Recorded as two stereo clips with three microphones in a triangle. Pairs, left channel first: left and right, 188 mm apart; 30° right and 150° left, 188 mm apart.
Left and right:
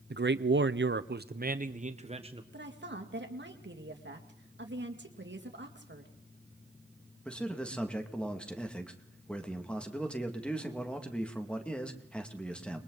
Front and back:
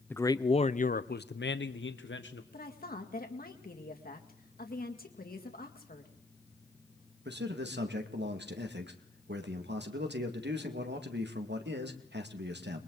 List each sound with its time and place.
0.1 s a man speaking: 110° right, 0.8 m; by 2.4 s 30° right, 1.3 m
2.5 s a woman speaking: 70° right, 2.5 m
7.2 s a man speaking: 175° left, 2 m